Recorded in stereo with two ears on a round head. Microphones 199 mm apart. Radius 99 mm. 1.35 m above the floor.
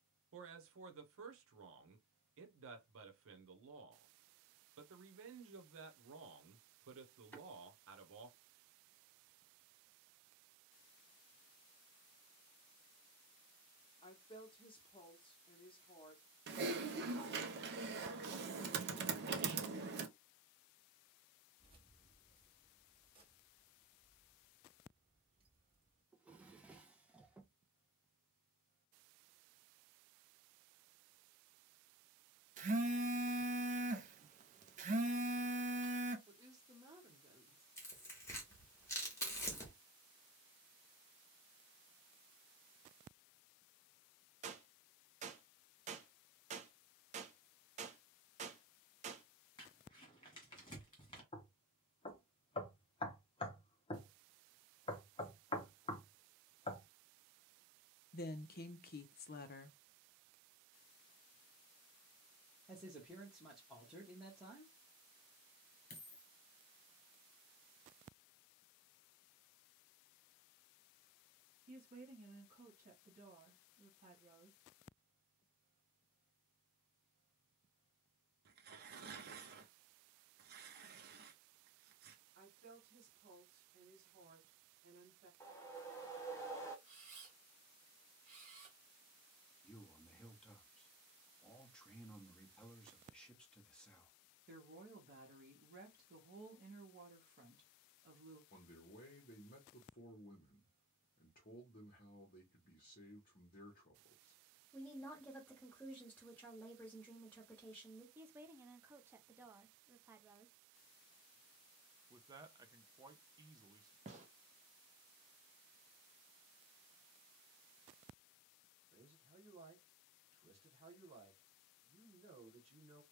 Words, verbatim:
For as for the first wrong, it doth but offend the law. But the revenge of that wrong putteth the law out of all. I felt his pulse and his heart. What is the matter, then? Then came Keith's letter. Has his appearance much altered in that time? He is waiting in a coach at the door, replied Rose. I felt his pulse and his heart and infected. You on the hilltops, all train on the repellers of the ships to the south. Their royal battery wrecked the whole inner waterfront of Lille. On their way, they met the four women and told them how they could be saved from their troubles. We need not give up the conclusions to which our labors in dream interpretation. He is waiting in a coach at the door, replied Rose. With that, I can quite easily support. Raise it how you like, twist it how you like. You know that you know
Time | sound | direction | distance
0.3 | a man speaking | 65° right (ahead or behind) | 0.9 m
7.3 | a thud | 10° left (ahead or behind) | 1.8 m
14.0 | a woman speaking | 25° left (ahead or behind) | 1.1 m
16.5 | typing on a keyboard | 50° right (ahead or behind) | 0.6 m
21.6 | keys jangling | 25° right (ahead or behind) | 1.2 m
26.1 | a drawer | 5° right (ahead or behind) | 0.5 m
32.6 | a phone buzzing | 35° right (ahead or behind) | 0.6 m
36.3 | a woman speaking | 15° right (ahead or behind) | 1.2 m
37.8 | tearing paper | 10° left (ahead or behind) | 1.1 m
44.4 | a gunshot | 30° right (ahead or behind) | 0.5 m
49.6 | crumpling | 20° left (ahead or behind) | 1.5 m
51.3 | knocking | 25° left (ahead or behind) | 0.6 m
58.1 | a woman speaking | 45° left (ahead or behind) | 0.5 m
62.7 | a man speaking | centre (ahead or behind) | 0.9 m
65.9 | a dropped coin | 45° left (ahead or behind) | 1.1 m
71.7 | a woman speaking | 40° right (ahead or behind) | 1.3 m
78.5 | tearing paper | 45° right (ahead or behind) | 0.7 m
82.3 | a woman speaking | 50° right (ahead or behind) | 1.4 m
85.4 | a whoosh | 10° left (ahead or behind) | 0.7 m
86.8 | a camera shutter | 35° right (ahead or behind) | 1.6 m
89.6 | a man speaking | 5° left (ahead or behind) | 1.0 m
94.5 | a woman speaking | 40° right (ahead or behind) | 1.1 m
98.5 | a man speaking | 40° left (ahead or behind) | 0.9 m
104.7 | a woman speaking | 5° left (ahead or behind) | 1.2 m
108.2 | a woman speaking | 10° right (ahead or behind) | 0.6 m
112.1 | a man speaking | 15° right (ahead or behind) | 0.6 m
114.0 | a gunshot | 30° right (ahead or behind) | 0.8 m
118.9 | a man speaking | 30° right (ahead or behind) | 1.4 m